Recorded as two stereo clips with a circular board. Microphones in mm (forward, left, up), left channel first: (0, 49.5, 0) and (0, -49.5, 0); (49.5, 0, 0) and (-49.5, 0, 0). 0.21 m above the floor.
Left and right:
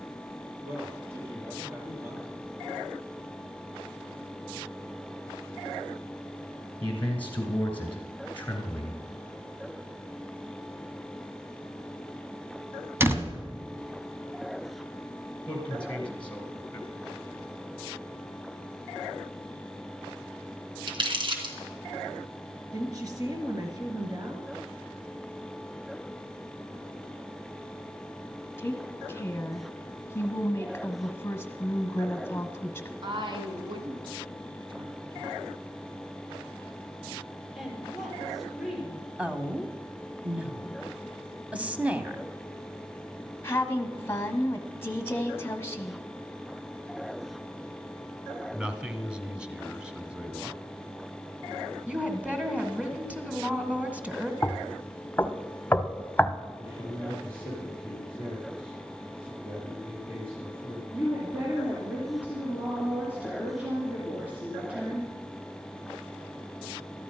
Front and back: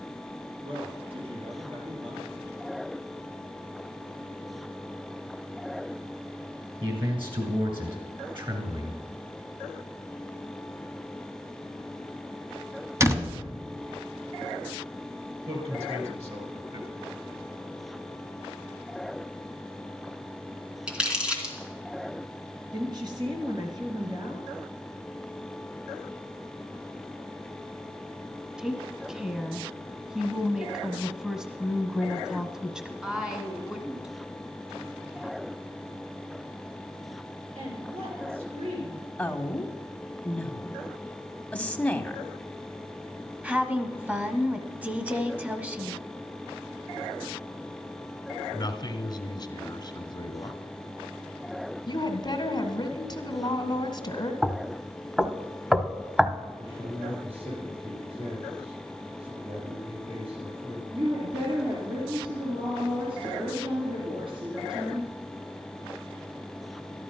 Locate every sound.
0.6 s a man speaking: 155° right, 4.5 m
6.8 s a man speaking: 160° left, 2.5 m
13.0 s a door slam: 140° right, 1.2 m
15.5 s a man speaking: 165° left, 3 m
20.9 s crumpling: 100° right, 3 m
22.7 s a woman speaking: 135° right, 3 m
28.6 s a woman speaking: 105° left, 1.2 m
33.0 s a woman speaking: 100° right, 2.5 m
37.5 s a woman speaking: 175° right, 5.5 m
39.2 s a woman speaking: 45° right, 1.0 m
43.4 s a woman speaking: 125° left, 1.2 m
48.5 s a man speaking: 10° right, 1.3 m
51.9 s a woman speaking: 15° right, 1.8 m
54.4 s knocking: 110° left, 0.7 m
56.6 s a man speaking: 160° right, 6 m
60.9 s a woman speaking: 160° right, 3 m